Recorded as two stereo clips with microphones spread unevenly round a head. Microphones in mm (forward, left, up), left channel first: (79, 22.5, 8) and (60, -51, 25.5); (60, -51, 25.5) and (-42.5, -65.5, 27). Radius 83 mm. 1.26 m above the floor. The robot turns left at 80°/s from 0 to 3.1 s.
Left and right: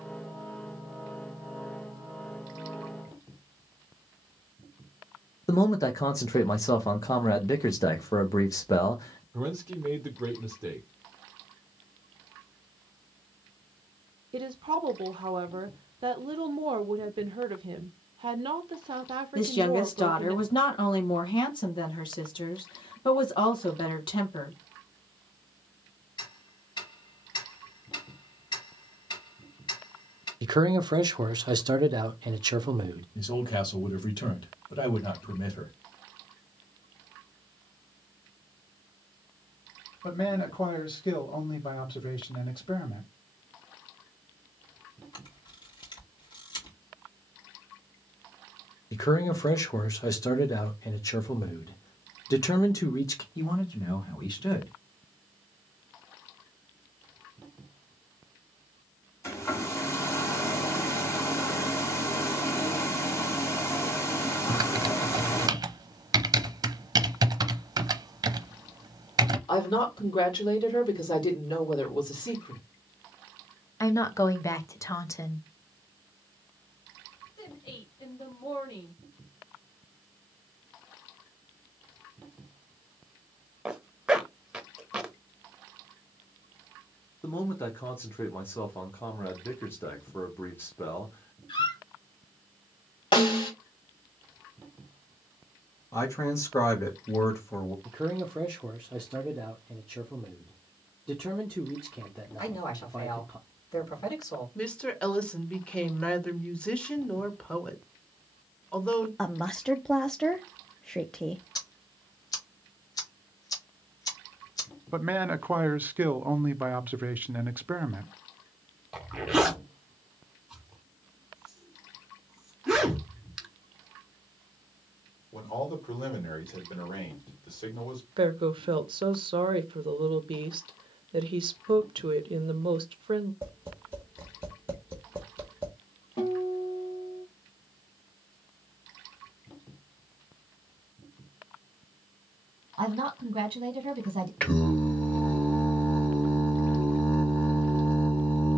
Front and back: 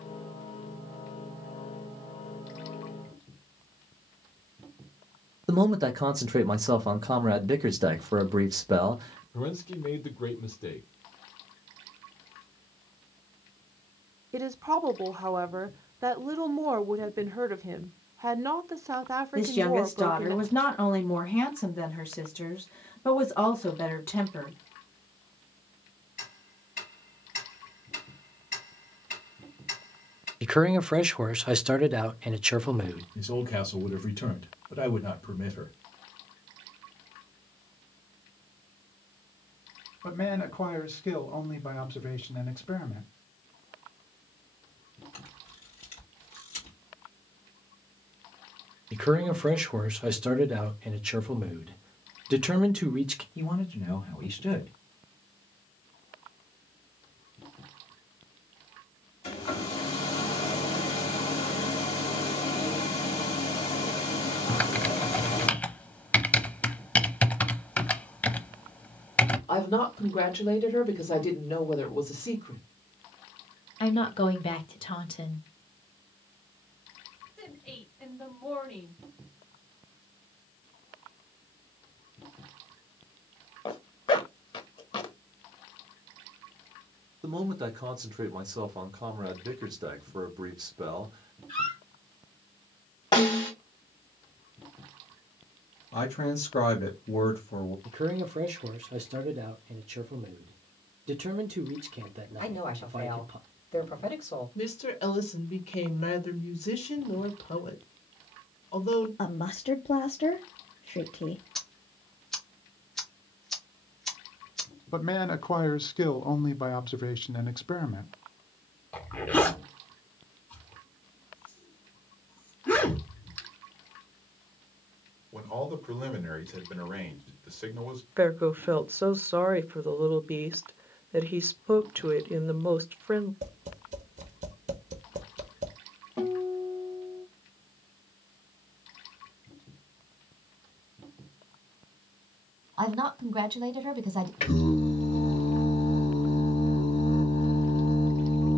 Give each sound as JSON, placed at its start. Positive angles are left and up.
{"t": 5.5, "sound": "a man speaking", "azimuth_deg": 125, "distance_m": 0.5}
{"t": 9.3, "sound": "a man speaking", "azimuth_deg": -30, "distance_m": 0.9}
{"t": 14.3, "sound": "a woman speaking", "azimuth_deg": -110, "distance_m": 0.6}
{"t": 19.4, "sound": "a woman speaking", "azimuth_deg": 85, "distance_m": 1.0}
{"t": 26.2, "sound": "ticking", "azimuth_deg": 55, "distance_m": 3.0}
{"t": 30.4, "sound": "a man speaking", "azimuth_deg": -90, "distance_m": 0.6}
{"t": 33.1, "sound": "a man speaking", "azimuth_deg": 75, "distance_m": 1.5}
{"t": 40.0, "sound": "a man speaking", "azimuth_deg": 75, "distance_m": 2.5}
{"t": 45.1, "sound": "a camera shutter", "azimuth_deg": 55, "distance_m": 2.0}
{"t": 48.9, "sound": "a man speaking", "azimuth_deg": 105, "distance_m": 0.8}
{"t": 53.4, "sound": "a man speaking", "azimuth_deg": 75, "distance_m": 1.5}
{"t": 59.2, "sound": "a hair dryer", "azimuth_deg": 20, "distance_m": 1.8}
{"t": 64.5, "sound": "typing on a keyboard", "azimuth_deg": -65, "distance_m": 0.8}
{"t": 69.5, "sound": "a woman speaking", "azimuth_deg": 65, "distance_m": 2.5}
{"t": 73.8, "sound": "a woman speaking", "azimuth_deg": 45, "distance_m": 0.8}
{"t": 77.4, "sound": "a woman speaking", "azimuth_deg": 95, "distance_m": 2.0}
{"t": 83.7, "sound": "a zipper", "azimuth_deg": -30, "distance_m": 1.0}
{"t": 87.2, "sound": "a man speaking", "azimuth_deg": 135, "distance_m": 1.0}
{"t": 91.5, "sound": "a squeak", "azimuth_deg": 75, "distance_m": 2.5}
{"t": 93.1, "sound": "a snare drum", "azimuth_deg": 75, "distance_m": 2.0}
{"t": 95.9, "sound": "a man speaking", "azimuth_deg": 30, "distance_m": 1.4}
{"t": 97.8, "sound": "a man speaking", "azimuth_deg": 160, "distance_m": 0.7}
{"t": 102.4, "sound": "a man speaking", "azimuth_deg": 50, "distance_m": 2.5}
{"t": 104.5, "sound": "a woman speaking", "azimuth_deg": 0, "distance_m": 1.5}
{"t": 109.2, "sound": "a woman speaking", "azimuth_deg": -10, "distance_m": 0.6}
{"t": 111.5, "sound": "ticking", "azimuth_deg": 95, "distance_m": 1.2}
{"t": 114.9, "sound": "a man speaking", "azimuth_deg": -30, "distance_m": 0.7}
{"t": 118.9, "sound": "a zipper", "azimuth_deg": -55, "distance_m": 0.8}
{"t": 125.3, "sound": "a man speaking", "azimuth_deg": 105, "distance_m": 2.0}
{"t": 128.2, "sound": "a woman speaking", "azimuth_deg": -100, "distance_m": 0.7}
{"t": 133.4, "sound": "tapping", "azimuth_deg": 180, "distance_m": 0.8}
{"t": 136.2, "sound": "a guitar", "azimuth_deg": 120, "distance_m": 1.5}
{"t": 142.8, "sound": "a woman speaking", "azimuth_deg": -130, "distance_m": 1.2}
{"t": 144.4, "sound": "singing", "azimuth_deg": 0, "distance_m": 1.9}